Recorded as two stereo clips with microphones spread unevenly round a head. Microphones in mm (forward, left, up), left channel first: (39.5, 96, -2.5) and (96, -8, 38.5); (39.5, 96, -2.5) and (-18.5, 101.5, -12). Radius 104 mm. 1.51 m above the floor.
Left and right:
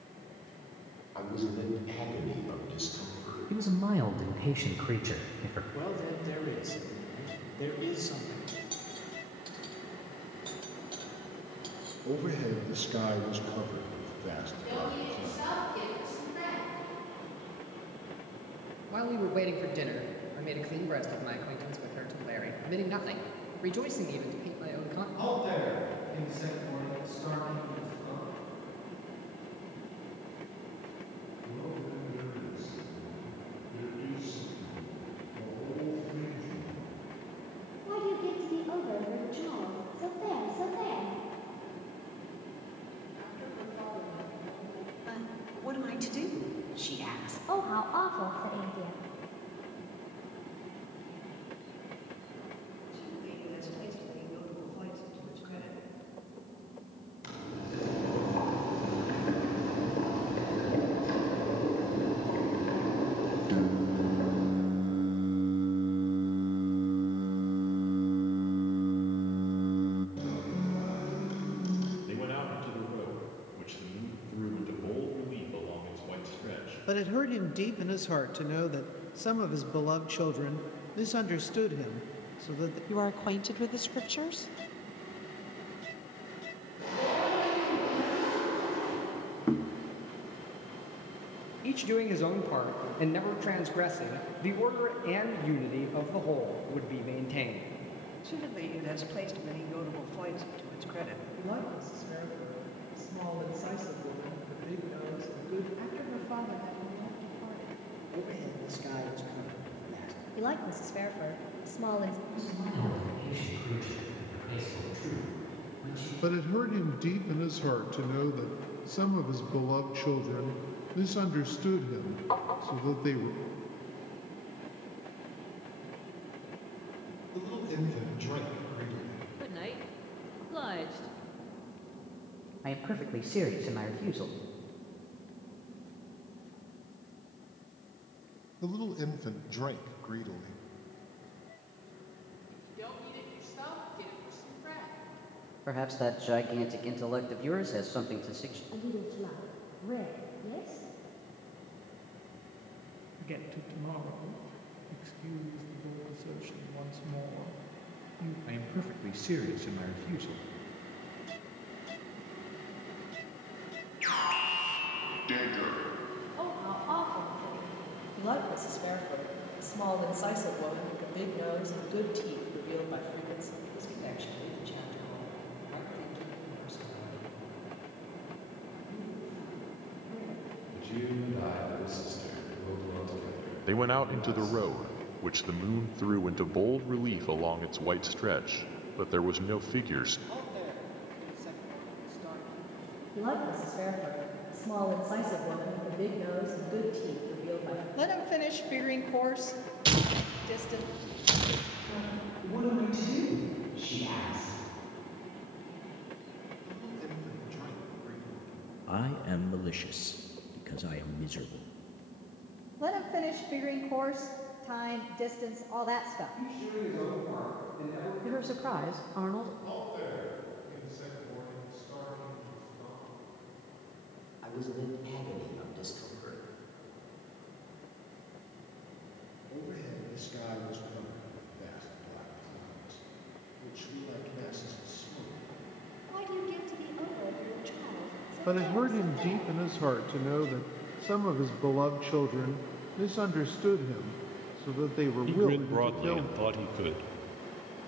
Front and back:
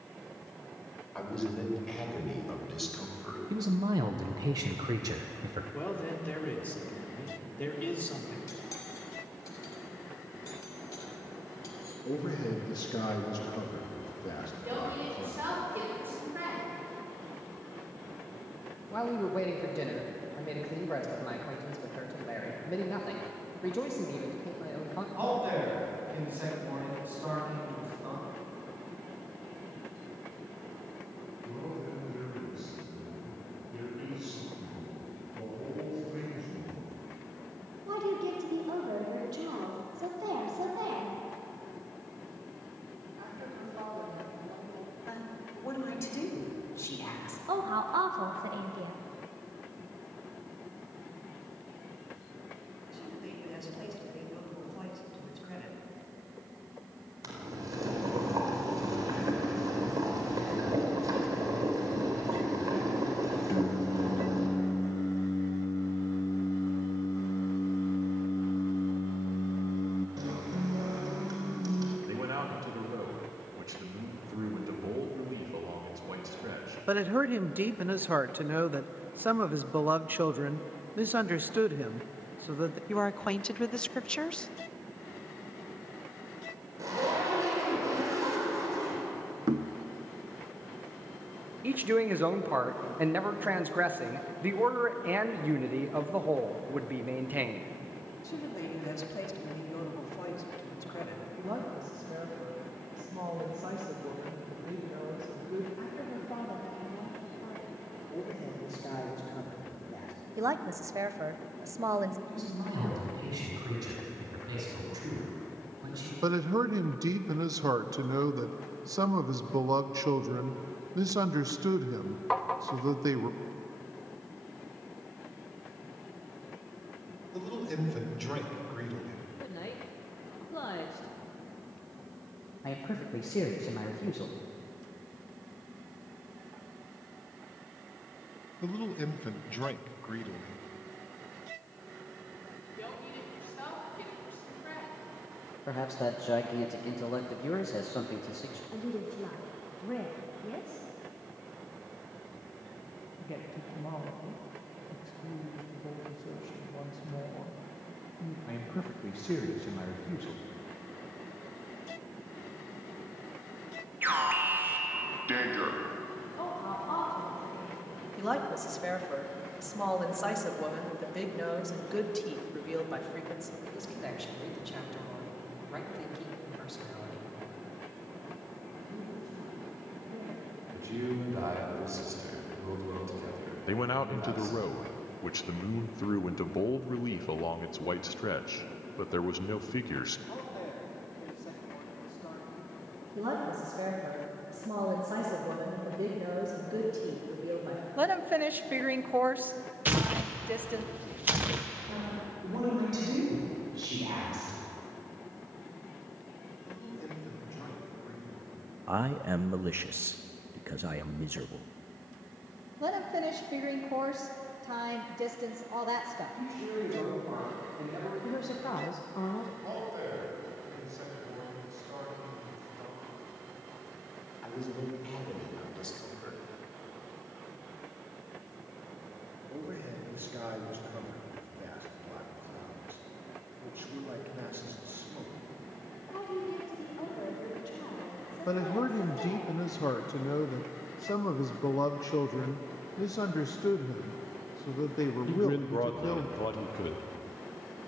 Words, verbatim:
I was in an agony of discomfort. He was a mild and patient creature, if her. Well, then there is. There is something. Overhead, the sky was covered with vast Don't eat it yourself, give it to some friend. While we were waiting for dinner, I made a clean breast of my acquaintance with Colonel Larry, admitting nothing, rejoicing even to paint my own con- Halt there! In the second morning, starting with thumb. Well, then there is. There is something. The whole thing. Why do you get to be over for a child? So fair, so fair. But what am I to do? She asked. Oh, how awful, said Anthea. But it hurt him deep in his heart to know that some of his beloved children misunderstood him, so that you are acquainted with the scriptures? Each doing his own part and never transgressing, the order and unity of the whole would be maintained. Certainly it has placed many notable flights to its credit. Like Missus Fairford, small, incisive woman with a big nose and good after her father had been awful father. Overhead, the sky was covered with vast. You like Missus Fairford, small and mild and patient creature, graceful, true. But it hurt him deep in his heart to know that some of his beloved children misunderstood him, so that they were. The little infant drank greedily. Good night. Obliged. I am perfectly serious in my refusal. The little infant drank greedily. Don't eat it yourself, get it for some friend. Perhaps that gigantic intellect of yours has something to suggest. A little fly. Red, yes? Get to tomorrow. Excuse the bold assertion once more. I am perfectly serious in my refusal. Danger. Oh, how awful. You like Missus Fairford, a small, incisive woman with a big nose and good teeth revealed by frequency. His connection with the chapter hall, right thinking and personality. You and I are necessary to go well together. They went out into the road, which the moon threw into bold relief along its white stretch, but there was no figures. You like Missus Fairford, a small, incisive woman with a big nose and good teeth revealed by. Let him finish figuring course. Distant. What am I to do? She asked. I am malicious, because I am miserable. Let him finish figuring course, time, distance, all that stuff. To her surprise, Arnold. Halt there! In the second morning, starting with thumb. I was in an agony of discomfort. Overhead, the sky was covered with vast black clouds, which were like masses of smoke. Why do you get to be over for your child? But it hurt him deep in his heart to know that some of his beloved children misunderstood him, so that they were willing to kill him. He grinned broadly and thought he could.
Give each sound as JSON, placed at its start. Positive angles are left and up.
{"t": 1.1, "sound": "a man speaking", "azimuth_deg": 70, "distance_m": 5.5}
{"t": 3.5, "sound": "a man speaking", "azimuth_deg": -140, "distance_m": 0.9}
{"t": 5.7, "sound": "a man speaking", "azimuth_deg": 55, "distance_m": 3.5}
{"t": 8.5, "sound": "cutlery clinking", "azimuth_deg": -25, "distance_m": 2.0}
{"t": 12.1, "sound": "a man speaking", "azimuth_deg": -30, "distance_m": 2.5}
{"t": 14.4, "sound": "a woman speaking", "azimuth_deg": 120, "distance_m": 5.5}
{"t": 18.9, "sound": "a man speaking", "azimuth_deg": -80, "distance_m": 1.8}
{"t": 25.2, "sound": "a man speaking", "azimuth_deg": 115, "distance_m": 10.0}
{"t": 31.4, "sound": "a man speaking", "azimuth_deg": 95, "distance_m": 9.0}
{"t": 37.9, "sound": "a woman speaking", "azimuth_deg": -160, "distance_m": 3.5}
{"t": 43.2, "sound": "a woman speaking", "azimuth_deg": 170, "distance_m": 5.5}
{"t": 45.0, "sound": "a woman speaking", "azimuth_deg": 30, "distance_m": 5.0}
{"t": 47.5, "sound": "a woman speaking", "azimuth_deg": -165, "distance_m": 1.3}
{"t": 52.9, "sound": "a man speaking", "azimuth_deg": 85, "distance_m": 9.0}
{"t": 57.2, "sound": "boiling", "azimuth_deg": 155, "distance_m": 4.0}
{"t": 63.5, "sound": "singing", "azimuth_deg": -25, "distance_m": 0.9}
{"t": 70.2, "sound": "a guitar", "azimuth_deg": -175, "distance_m": 3.5}
{"t": 72.0, "sound": "a man speaking", "azimuth_deg": 165, "distance_m": 3.0}
{"t": 76.9, "sound": "a man speaking", "azimuth_deg": 115, "distance_m": 0.7}
{"t": 82.9, "sound": "a woman speaking", "azimuth_deg": 70, "distance_m": 0.6}
{"t": 86.8, "sound": "a zipper", "azimuth_deg": 145, "distance_m": 5.5}
{"t": 89.5, "sound": "knocking", "azimuth_deg": -165, "distance_m": 0.7}
{"t": 91.6, "sound": "a man speaking", "azimuth_deg": 115, "distance_m": 1.4}
{"t": 98.2, "sound": "a man speaking", "azimuth_deg": 15, "distance_m": 3.0}
{"t": 101.4, "sound": "a woman speaking", "azimuth_deg": -115, "distance_m": 2.0}
{"t": 105.8, "sound": "a woman speaking", "azimuth_deg": -70, "distance_m": 2.0}
{"t": 108.1, "sound": "a man speaking", "azimuth_deg": -65, "distance_m": 2.5}
{"t": 110.4, "sound": "a woman speaking", "azimuth_deg": 145, "distance_m": 1.0}
{"t": 112.3, "sound": "a man speaking", "azimuth_deg": -165, "distance_m": 4.5}
{"t": 116.2, "sound": "a man speaking", "azimuth_deg": 150, "distance_m": 0.7}
{"t": 122.3, "sound": "tapping", "azimuth_deg": 65, "distance_m": 1.1}
{"t": 127.3, "sound": "a man speaking", "azimuth_deg": 85, "distance_m": 4.5}
{"t": 129.4, "sound": "a woman speaking", "azimuth_deg": 30, "distance_m": 1.4}
{"t": 132.6, "sound": "a man speaking", "azimuth_deg": 20, "distance_m": 1.7}
{"t": 138.6, "sound": "a man speaking", "azimuth_deg": 55, "distance_m": 1.1}
{"t": 142.5, "sound": "a woman speaking", "azimuth_deg": 55, "distance_m": 5.0}
{"t": 145.7, "sound": "a man speaking", "azimuth_deg": 25, "distance_m": 1.3}
{"t": 148.7, "sound": "a woman speaking", "azimuth_deg": 65, "distance_m": 2.0}
{"t": 153.2, "sound": "a woman speaking", "azimuth_deg": -75, "distance_m": 1.7}
{"t": 158.5, "sound": "a man speaking", "azimuth_deg": -85, "distance_m": 1.7}
{"t": 164.0, "sound": "an alarm", "azimuth_deg": 115, "distance_m": 2.5}
{"t": 166.4, "sound": "a woman speaking", "azimuth_deg": -10, "distance_m": 3.0}
{"t": 168.2, "sound": "a woman speaking", "azimuth_deg": 80, "distance_m": 3.0}
{"t": 173.7, "sound": "a man speaking", "azimuth_deg": 85, "distance_m": 3.5}
{"t": 178.8, "sound": "a woman speaking", "azimuth_deg": -165, "distance_m": 3.5}
{"t": 180.7, "sound": "a man speaking", "azimuth_deg": 140, "distance_m": 4.5}
{"t": 183.7, "sound": "a man speaking", "azimuth_deg": 0, "distance_m": 0.8}
{"t": 190.3, "sound": "a man speaking", "azimuth_deg": -20, "distance_m": 4.0}
{"t": 193.2, "sound": "a woman speaking", "azimuth_deg": -150, "distance_m": 2.5}
{"t": 198.0, "sound": "a woman speaking", "azimuth_deg": 115, "distance_m": 1.1}
{"t": 199.8, "sound": "tearing paper", "azimuth_deg": -110, "distance_m": 0.5}
{"t": 201.9, "sound": "a woman speaking", "azimuth_deg": -175, "distance_m": 4.5}
{"t": 206.6, "sound": "a man speaking", "azimuth_deg": 30, "distance_m": 5.0}
{"t": 208.9, "sound": "a man speaking", "azimuth_deg": 120, "distance_m": 0.6}
{"t": 212.8, "sound": "a woman speaking", "azimuth_deg": -140, "distance_m": 1.0}
{"t": 216.3, "sound": "a man speaking", "azimuth_deg": 145, "distance_m": 4.5}
{"t": 218.2, "sound": "a woman speaking", "azimuth_deg": 10, "distance_m": 1.4}
{"t": 219.6, "sound": "a man speaking", "azimuth_deg": 145, "distance_m": 7.5}
{"t": 224.4, "sound": "a man speaking", "azimuth_deg": 70, "distance_m": 6.0}
{"t": 229.5, "sound": "a man speaking", "azimuth_deg": 125, "distance_m": 4.0}
{"t": 236.1, "sound": "a woman speaking", "azimuth_deg": -50, "distance_m": 3.5}
{"t": 238.5, "sound": "a man speaking", "azimuth_deg": 20, "distance_m": 0.9}
{"t": 245.3, "sound": "a man speaking", "azimuth_deg": -40, "distance_m": 1.0}